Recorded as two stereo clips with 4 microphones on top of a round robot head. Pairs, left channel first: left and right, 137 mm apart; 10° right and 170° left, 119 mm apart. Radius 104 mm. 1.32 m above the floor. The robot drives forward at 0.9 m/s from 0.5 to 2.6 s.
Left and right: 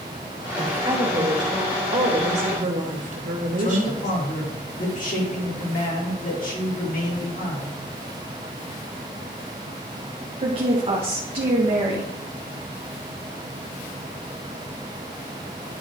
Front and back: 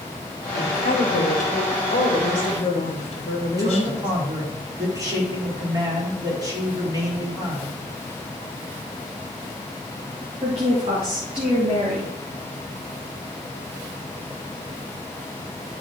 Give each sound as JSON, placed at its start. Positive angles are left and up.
{"t": 0.5, "sound": "a woman speaking", "azimuth_deg": -25, "distance_m": 3.5}
{"t": 3.5, "sound": "a man speaking", "azimuth_deg": 115, "distance_m": 4.5}
{"t": 10.4, "sound": "a woman speaking", "azimuth_deg": -140, "distance_m": 1.5}